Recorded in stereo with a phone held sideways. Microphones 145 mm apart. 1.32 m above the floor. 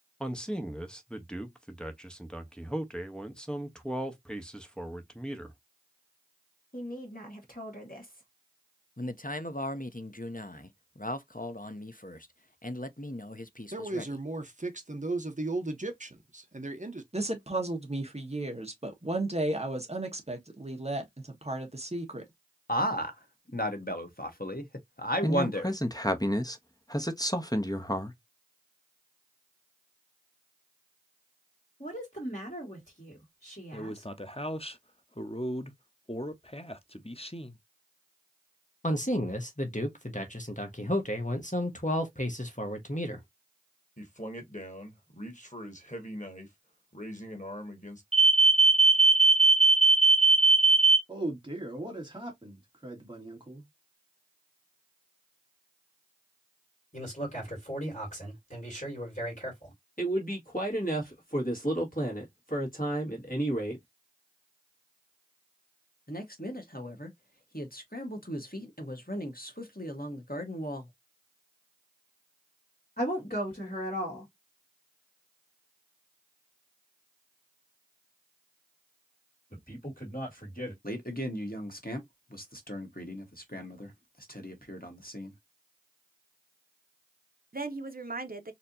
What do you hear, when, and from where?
0.2 s a man speaking: 5° left (ahead or behind), 0.8 m
6.7 s a woman speaking: 70° left (ahead or behind), 1.2 m
9.0 s a man speaking: 65° left (ahead or behind), 0.6 m
13.7 s a man speaking: 55° right (ahead or behind), 0.8 m
17.1 s a woman speaking: 45° right (ahead or behind), 1.3 m
22.7 s a man speaking: 80° left, 0.9 m
25.2 s a man speaking: 25° left (ahead or behind), 0.7 m
31.8 s a woman speaking: 70° left (ahead or behind), 2.0 m
33.7 s a man speaking: 40° left (ahead or behind), 0.6 m
38.8 s a man speaking: 55° left (ahead or behind), 0.8 m
44.0 s a man speaking: 55° left (ahead or behind), 1.2 m
48.1 s an alarm: 45° right (ahead or behind), 1.4 m
51.1 s a man speaking: 30° right (ahead or behind), 1.9 m
56.9 s a man speaking: 60° left (ahead or behind), 2 m
60.0 s a man speaking: 65° left (ahead or behind), 1.7 m
66.1 s a woman speaking: 75° left (ahead or behind), 1.0 m
73.0 s a woman speaking: 75° left (ahead or behind), 1.7 m
79.5 s a man speaking: 70° left (ahead or behind), 2 m
80.8 s a man speaking: 75° left (ahead or behind), 1.2 m
87.5 s a woman speaking: 75° right (ahead or behind), 0.7 m